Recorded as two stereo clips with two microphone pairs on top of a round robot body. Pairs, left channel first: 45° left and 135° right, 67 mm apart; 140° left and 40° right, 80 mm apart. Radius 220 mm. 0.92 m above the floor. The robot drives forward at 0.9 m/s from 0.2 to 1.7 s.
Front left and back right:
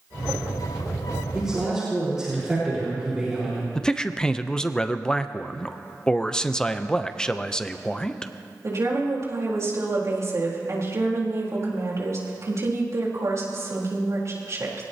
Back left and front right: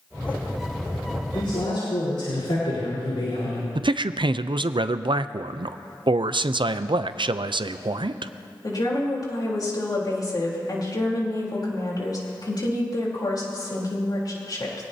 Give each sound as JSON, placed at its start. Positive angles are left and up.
{"t": 1.3, "sound": "a man speaking", "azimuth_deg": 140, "distance_m": 4.0}
{"t": 3.8, "sound": "a man speaking", "azimuth_deg": -30, "distance_m": 0.6}
{"t": 8.6, "sound": "a woman speaking", "azimuth_deg": -175, "distance_m": 3.5}